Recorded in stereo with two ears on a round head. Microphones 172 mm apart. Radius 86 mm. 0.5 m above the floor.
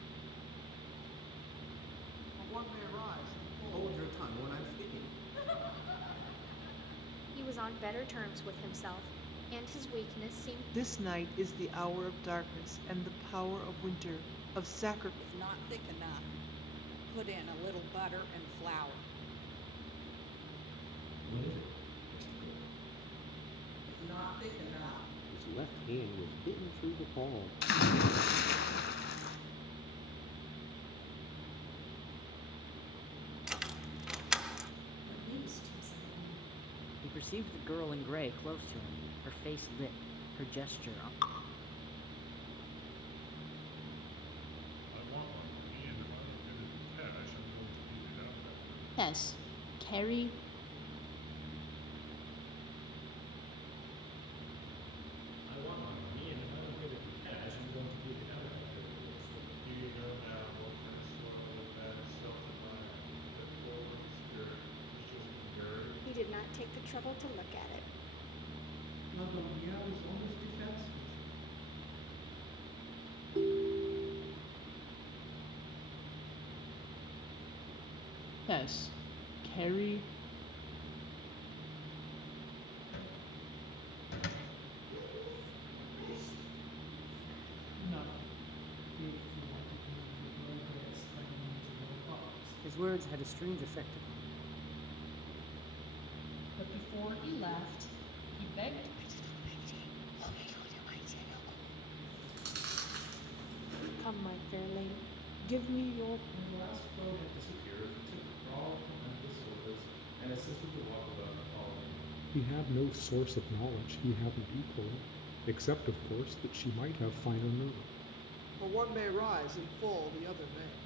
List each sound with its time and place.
2.4 s a woman speaking: 10° right (ahead or behind), 4.5 m; by 4.5 s 35° right (ahead or behind), 6 m
3.7 s a man speaking: 15° right (ahead or behind), 5 m
5.3 s laughter: 65° left (ahead or behind), 3 m
7.3 s a woman speaking: centre (ahead or behind), 1.3 m
10.7 s a woman speaking: centre (ahead or behind), 0.8 m
15.2 s a woman speaking: 35° right (ahead or behind), 1.0 m
21.3 s a man speaking: 55° right (ahead or behind), 5 m
23.9 s a woman speaking: 20° right (ahead or behind), 9.5 m
25.3 s a man speaking: 35° left (ahead or behind), 0.8 m
27.6 s a splash: 55° left (ahead or behind), 1.4 m
33.5 s keys jangling: 5° right (ahead or behind), 0.7 m
35.1 s a woman speaking: 75° right (ahead or behind), 5.5 m
37.0 s a man speaking: 10° left (ahead or behind), 0.7 m
41.2 s dripping: 65° left (ahead or behind), 1.6 m
44.9 s a man speaking: 60° right (ahead or behind), 3 m
49.0 s a woman speaking: 25° left (ahead or behind), 0.8 m
55.5 s a man speaking: 40° right (ahead or behind), 8.5 m
59.6 s a man speaking: 85° right, 9.5 m
66.0 s a woman speaking: 40° left (ahead or behind), 1.5 m
69.1 s a woman speaking: 55° right (ahead or behind), 7.5 m
73.3 s a ringtone: 30° right (ahead or behind), 0.8 m
78.5 s a woman speaking: 25° left (ahead or behind), 0.7 m
82.9 s a cupboard door: 60° left (ahead or behind), 3.5 m
84.9 s a woman speaking: 75° right (ahead or behind), 6 m
87.8 s a woman speaking: 25° right (ahead or behind), 4.5 m
92.6 s a man speaking: 15° right (ahead or behind), 0.8 m
96.6 s a woman speaking: 30° left (ahead or behind), 4 m
99.0 s whispering: 40° left (ahead or behind), 1.2 m
102.1 s chewing: 60° right (ahead or behind), 4.5 m
104.0 s a woman speaking: 30° left (ahead or behind), 1.4 m
106.3 s a man speaking: 45° right (ahead or behind), 9 m
112.3 s a man speaking: 45° left (ahead or behind), 0.9 m
118.6 s a woman speaking: 40° right (ahead or behind), 1.4 m